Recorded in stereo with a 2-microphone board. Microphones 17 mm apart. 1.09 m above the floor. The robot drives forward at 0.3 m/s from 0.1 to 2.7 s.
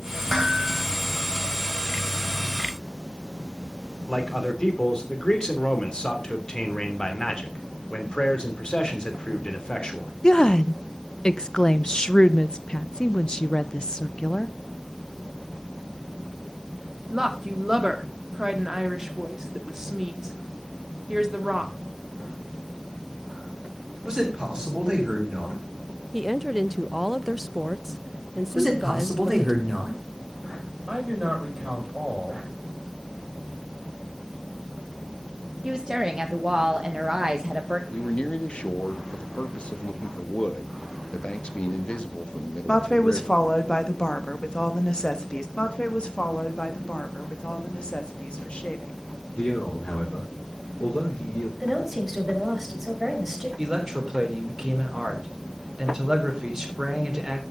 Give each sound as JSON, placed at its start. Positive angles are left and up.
{"t": 0.3, "sound": "dishes clattering", "side_deg": -10, "distance_m": 5.0}
{"t": 4.1, "sound": "a man speaking", "side_deg": 50, "distance_m": 3.0}
{"t": 10.2, "sound": "a woman speaking", "side_deg": 45, "distance_m": 0.7}
{"t": 17.1, "sound": "a woman speaking", "side_deg": -25, "distance_m": 2.0}
{"t": 24.0, "sound": "a man speaking", "side_deg": -40, "distance_m": 6.0}
{"t": 26.1, "sound": "a woman speaking", "side_deg": -10, "distance_m": 0.6}
{"t": 28.5, "sound": "a man speaking", "side_deg": -10, "distance_m": 3.5}
{"t": 30.9, "sound": "a man speaking", "side_deg": -30, "distance_m": 6.0}
{"t": 35.6, "sound": "a woman speaking", "side_deg": -40, "distance_m": 1.3}
{"t": 37.9, "sound": "a man speaking", "side_deg": 75, "distance_m": 1.5}
{"t": 42.7, "sound": "a woman speaking", "side_deg": 45, "distance_m": 1.7}
{"t": 45.6, "sound": "a woman speaking", "side_deg": 70, "distance_m": 1.9}
{"t": 49.3, "sound": "a man speaking", "side_deg": 85, "distance_m": 3.5}
{"t": 51.6, "sound": "a woman speaking", "side_deg": -10, "distance_m": 4.5}
{"t": 53.6, "sound": "a man speaking", "side_deg": -35, "distance_m": 4.0}